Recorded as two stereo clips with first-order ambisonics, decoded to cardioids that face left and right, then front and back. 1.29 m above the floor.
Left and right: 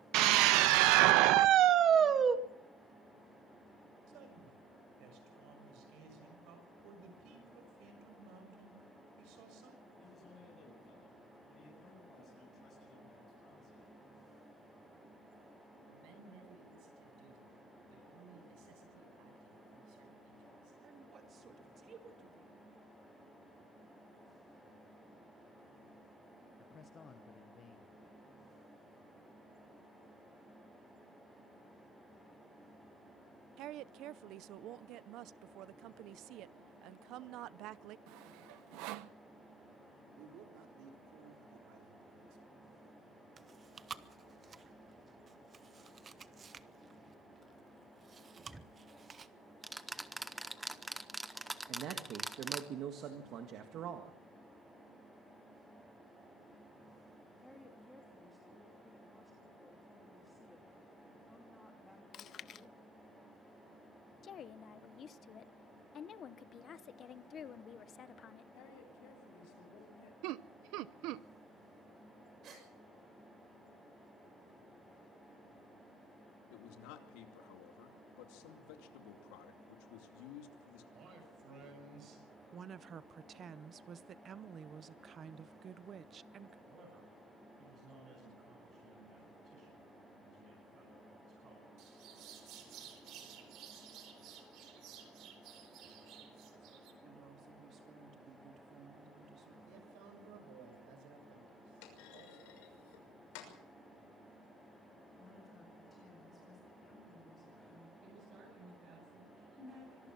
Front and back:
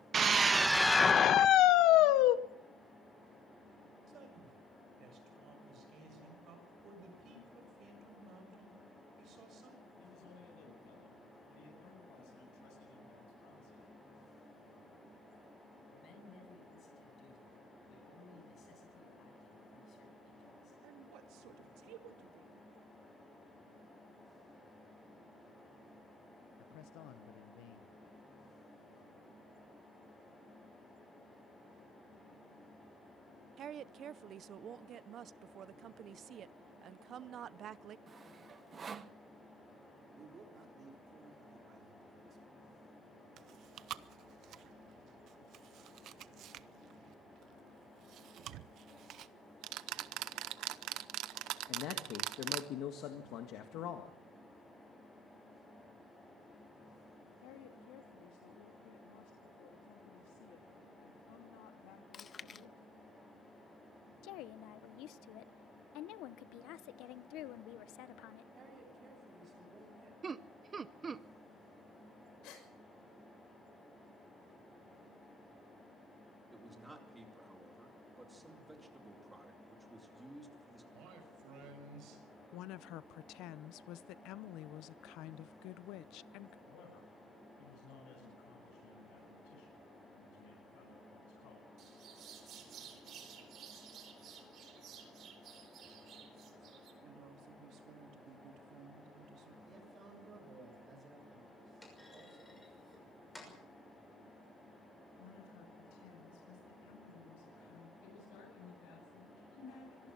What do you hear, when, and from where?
0.1 s a scream: 115° right, 1.5 m; by 2.4 s 20° right, 1.8 m
4.1 s a man speaking: 125° right, 7 m
10.0 s a man speaking: 25° left, 8.5 m
15.8 s a man speaking: 55° right, 8.5 m
20.8 s a woman speaking: 150° right, 2.5 m
26.6 s a man speaking: 25° left, 1.0 m
33.6 s a woman speaking: 125° right, 0.5 m
38.1 s sawing: 110° right, 0.8 m
40.1 s a man speaking: 120° right, 4 m
43.4 s chewing: 150° right, 0.7 m
48.5 s ticking: 170° right, 0.7 m
51.7 s a man speaking: 40° right, 1.7 m
57.4 s a woman speaking: straight ahead, 2.5 m
62.1 s chewing: 55° left, 0.6 m
64.2 s a woman speaking: 30° left, 0.9 m
68.5 s a woman speaking: 115° left, 6.5 m
70.2 s laughter: 110° right, 0.7 m
72.4 s a gasp: 35° right, 6.5 m
76.5 s a man speaking: 95° left, 2.5 m
80.9 s a man speaking: 140° right, 6.5 m
82.5 s a woman speaking: 30° right, 0.6 m
86.7 s a man speaking: 35° right, 9.5 m
91.8 s a bird: 130° right, 4.5 m
97.0 s a woman speaking: 140° right, 2 m
99.7 s a man speaking: 110° right, 6.5 m
101.8 s a clunk: 85° left, 6 m
105.2 s a woman speaking: 15° left, 8 m
108.0 s a woman speaking: 35° right, 9 m